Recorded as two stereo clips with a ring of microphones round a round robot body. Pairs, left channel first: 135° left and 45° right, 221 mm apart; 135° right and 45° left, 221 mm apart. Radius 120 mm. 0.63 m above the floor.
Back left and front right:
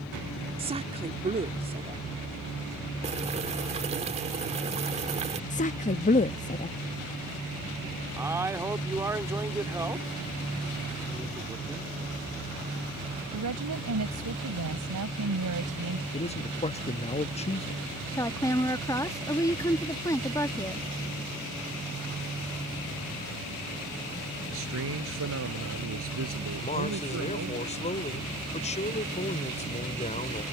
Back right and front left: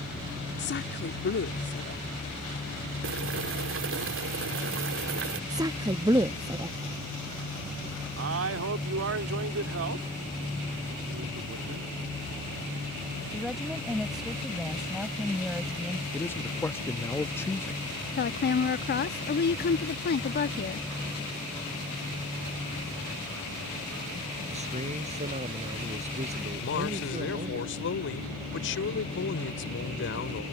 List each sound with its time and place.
0.6 s a woman speaking: 105° right
3.0 s boiling: 15° left
5.5 s a woman speaking: 105° left
8.2 s a man speaking: 35° left
13.3 s a woman speaking: 45° right
16.1 s a man speaking: 155° left
18.2 s a woman speaking: 155° right
24.5 s a man speaking: 15° right
26.6 s a man speaking: 165° right